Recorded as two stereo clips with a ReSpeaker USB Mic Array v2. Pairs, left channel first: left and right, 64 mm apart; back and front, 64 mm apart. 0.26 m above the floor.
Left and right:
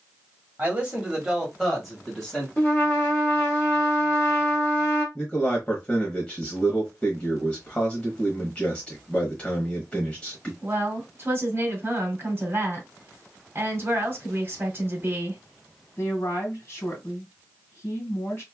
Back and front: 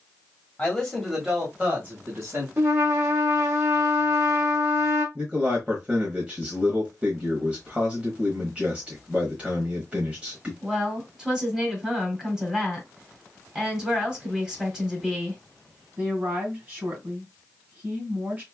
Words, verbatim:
I listened to the dull thuds of the descent. Nikolai Parfenovich's little figure was positively majestic by the time he had finished speaking. Well, 'twas his native home, come to that. And where else could we expect him to be? They arrived shortly. He more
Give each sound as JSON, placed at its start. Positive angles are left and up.
{"t": 0.6, "sound": "a man speaking", "azimuth_deg": -125, "distance_m": 1.6}
{"t": 2.6, "sound": "a trumpet", "azimuth_deg": 35, "distance_m": 1.9}
{"t": 5.2, "sound": "a man speaking", "azimuth_deg": 50, "distance_m": 1.1}
{"t": 10.6, "sound": "a woman speaking", "azimuth_deg": -75, "distance_m": 1.6}
{"t": 16.0, "sound": "a woman speaking", "azimuth_deg": 50, "distance_m": 2.0}